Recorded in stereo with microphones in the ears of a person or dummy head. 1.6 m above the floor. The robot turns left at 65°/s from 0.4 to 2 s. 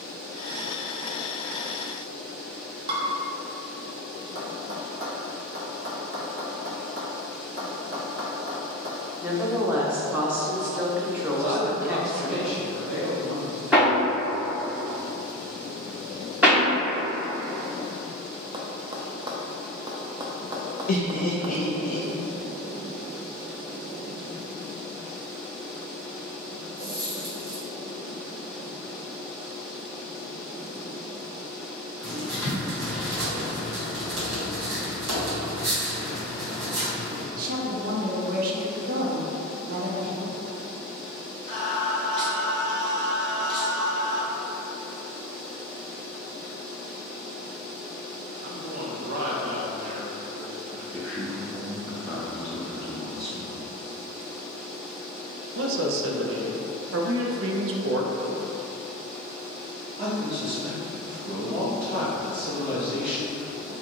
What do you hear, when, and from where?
2.9 s dishes clattering: 40° right (ahead or behind), 0.7 m
4.3 s tapping: 50° right (ahead or behind), 1.0 m
9.2 s a woman speaking: 20° right (ahead or behind), 0.8 m
11.4 s a man speaking: 45° right (ahead or behind), 1.0 m
13.7 s hammering: 10° right (ahead or behind), 0.8 m
18.5 s tapping: 30° right (ahead or behind), 0.5 m
20.9 s laughter: 55° left (ahead or behind), 0.6 m
26.8 s a dropped coin: 45° right (ahead or behind), 1.6 m
32.0 s writing: 70° right (ahead or behind), 1.8 m
37.3 s a woman speaking: 55° right (ahead or behind), 0.9 m
41.5 s singing: 30° right (ahead or behind), 1.6 m
48.4 s a man speaking: 50° right (ahead or behind), 0.7 m
50.9 s a man speaking: 10° left (ahead or behind), 0.6 m
55.5 s a man speaking: 80° right, 0.7 m
60.0 s a man speaking: 45° right (ahead or behind), 1.7 m